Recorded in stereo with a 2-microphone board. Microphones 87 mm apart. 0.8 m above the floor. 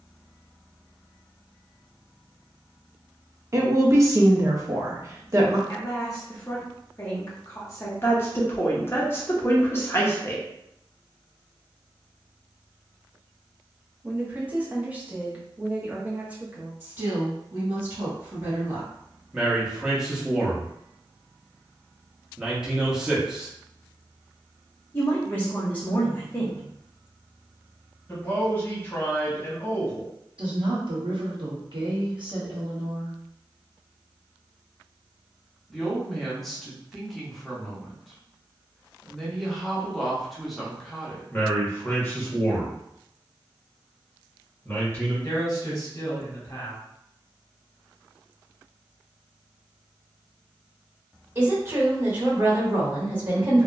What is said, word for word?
It will be seen, therefore, that at last the front rank caught sight of... That's the point. That's the point precisely. When the princess understood where the Argonauts were going... Still, we must hope for better luck. Married Frances Warren. nineteen oh six. You might risk one this morning, I think. Suppose he tried an oval. Does not the river look gay? Said Eleanor. The old man stood thinking for a moment, and then he hobbled off to his own cottage. Married Frances Warren. nineteen... Darrow stood still in the path. Is it true that your brother Roland has been converted?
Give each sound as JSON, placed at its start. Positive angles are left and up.
{"t": 3.5, "sound": "a woman speaking", "side_deg": -35, "distance_m": 0.6}
{"t": 5.7, "sound": "a woman speaking", "side_deg": 35, "distance_m": 0.7}
{"t": 8.0, "sound": "a woman speaking", "side_deg": 25, "distance_m": 0.7}
{"t": 14.0, "sound": "a woman speaking", "side_deg": -15, "distance_m": 0.7}
{"t": 16.8, "sound": "a woman speaking", "side_deg": -25, "distance_m": 1.7}
{"t": 19.3, "sound": "a man speaking", "side_deg": -5, "distance_m": 1.0}
{"t": 24.9, "sound": "a woman speaking", "side_deg": 20, "distance_m": 0.7}
{"t": 28.1, "sound": "a man speaking", "side_deg": 25, "distance_m": 1.3}
{"t": 30.4, "sound": "a woman speaking", "side_deg": -65, "distance_m": 1.0}
{"t": 35.7, "sound": "a woman speaking", "side_deg": 0, "distance_m": 0.8}
{"t": 41.3, "sound": "a man speaking", "side_deg": 25, "distance_m": 1.1}
{"t": 45.2, "sound": "a man speaking", "side_deg": 40, "distance_m": 1.0}
{"t": 51.4, "sound": "a woman speaking", "side_deg": -30, "distance_m": 1.3}